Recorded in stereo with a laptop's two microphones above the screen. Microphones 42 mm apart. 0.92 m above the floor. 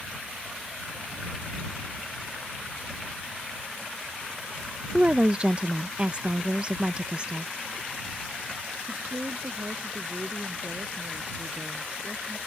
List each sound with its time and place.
4.9 s a woman speaking: 30° right (ahead or behind)
8.9 s a woman speaking: 85° right